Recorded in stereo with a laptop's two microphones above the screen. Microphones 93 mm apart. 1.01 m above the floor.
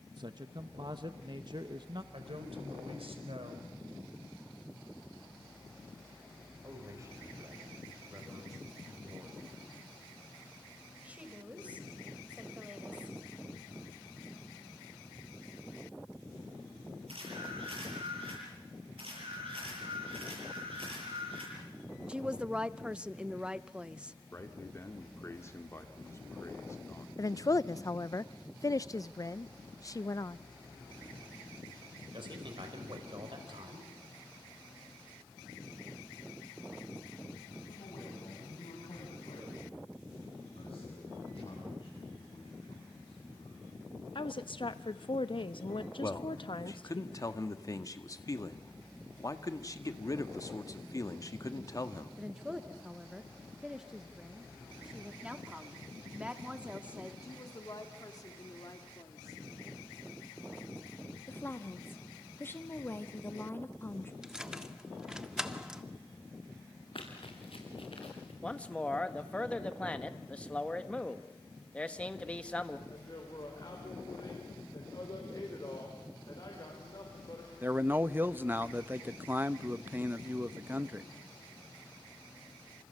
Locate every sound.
0.2 s a man speaking: 55° right (ahead or behind), 1.2 m
2.1 s a man speaking: 80° right, 4 m
6.6 s a man speaking: 35° right (ahead or behind), 5.5 m
11.0 s a woman speaking: 15° right (ahead or behind), 4 m
17.1 s a camera shutter: 85° right, 10 m
22.1 s a woman speaking: 10° right (ahead or behind), 0.5 m
24.3 s a man speaking: 30° left (ahead or behind), 2 m
27.2 s a woman speaking: 35° left (ahead or behind), 0.6 m
32.1 s a man speaking: 60° right (ahead or behind), 5 m
37.7 s a man speaking: 75° left (ahead or behind), 8 m
44.1 s a woman speaking: 65° left (ahead or behind), 1.0 m
46.0 s a man speaking: 40° left (ahead or behind), 1.8 m
52.2 s a woman speaking: 5° right (ahead or behind), 0.9 m
55.2 s a woman speaking: 10° right (ahead or behind), 2.5 m
57.2 s a woman speaking: 40° left (ahead or behind), 2 m
61.3 s a woman speaking: 25° left (ahead or behind), 2 m
64.2 s keys jangling: 5° right (ahead or behind), 1.7 m
67.0 s running footsteps: 70° left (ahead or behind), 4 m; by 68.3 s 80° left, 5 m
68.4 s a man speaking: 15° left (ahead or behind), 1.7 m
72.9 s a man speaking: 45° left (ahead or behind), 4.5 m
77.6 s a man speaking: 20° right (ahead or behind), 0.9 m